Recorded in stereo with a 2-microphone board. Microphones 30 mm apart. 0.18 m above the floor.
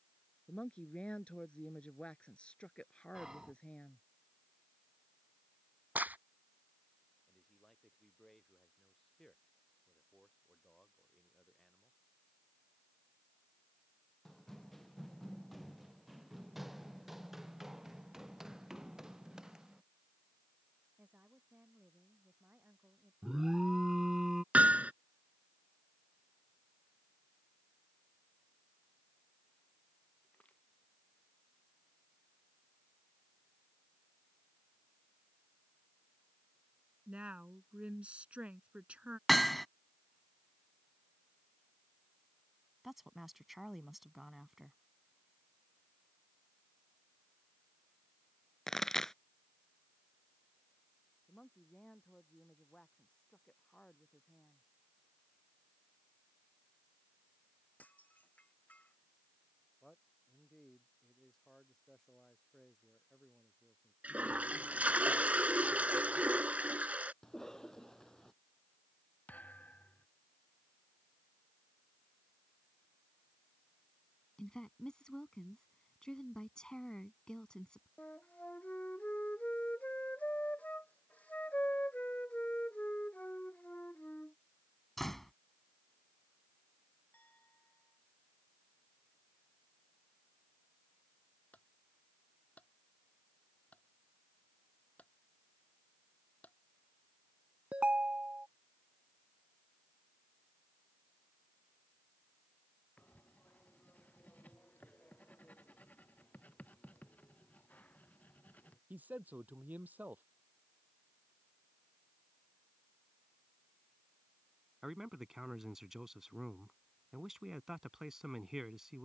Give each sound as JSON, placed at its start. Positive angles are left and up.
{"t": 0.5, "sound": "a woman speaking", "side_deg": 35}
{"t": 3.1, "sound": "whispering", "side_deg": -25}
{"t": 6.0, "sound": "a crack", "side_deg": -70}
{"t": 7.3, "sound": "a man speaking", "side_deg": 10}
{"t": 14.2, "sound": "running footsteps", "side_deg": 10}
{"t": 21.0, "sound": "a woman speaking", "side_deg": -55}
{"t": 23.2, "sound": "an alarm", "side_deg": -15}
{"t": 24.5, "sound": "hammering", "side_deg": -55}
{"t": 30.2, "sound": "crushing", "side_deg": 50}
{"t": 37.1, "sound": "a woman speaking", "side_deg": -45}
{"t": 39.3, "sound": "hammering", "side_deg": 0}
{"t": 42.8, "sound": "a woman speaking", "side_deg": -5}
{"t": 48.7, "sound": "a pop", "side_deg": 20}
{"t": 51.3, "sound": "a woman speaking", "side_deg": 30}
{"t": 57.8, "sound": "dishes clattering", "side_deg": 65}
{"t": 59.8, "sound": "a man speaking", "side_deg": 10}
{"t": 64.0, "sound": "a toilet flushing", "side_deg": -55}
{"t": 67.2, "sound": "a cough", "side_deg": 20}
{"t": 69.3, "sound": "a thud", "side_deg": 65}
{"t": 74.4, "sound": "a woman speaking", "side_deg": 25}
{"t": 78.0, "sound": "a flute", "side_deg": 55}
{"t": 85.0, "sound": "a door slam", "side_deg": 10}
{"t": 87.1, "sound": "a clink", "side_deg": 70}
{"t": 91.5, "sound": "a clunk", "side_deg": 55}
{"t": 97.7, "sound": "a ringtone", "side_deg": -50}
{"t": 103.0, "sound": "writing", "side_deg": 65}
{"t": 108.9, "sound": "a man speaking", "side_deg": -70}
{"t": 114.8, "sound": "a man speaking", "side_deg": -15}